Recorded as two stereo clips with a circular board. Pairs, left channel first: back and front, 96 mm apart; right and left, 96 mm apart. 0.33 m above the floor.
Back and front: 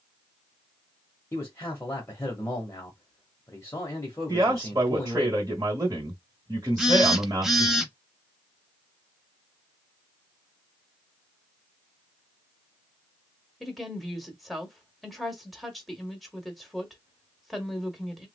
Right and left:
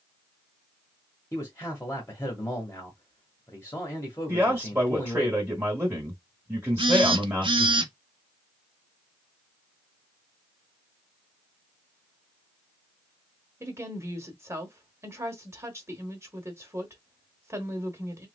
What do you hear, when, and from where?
1.3 s a man speaking: 135° right, 1.1 m
4.3 s a man speaking: 30° left, 1.2 m
6.8 s a phone buzzing: 85° left, 0.6 m
13.6 s a woman speaking: 90° left, 1.1 m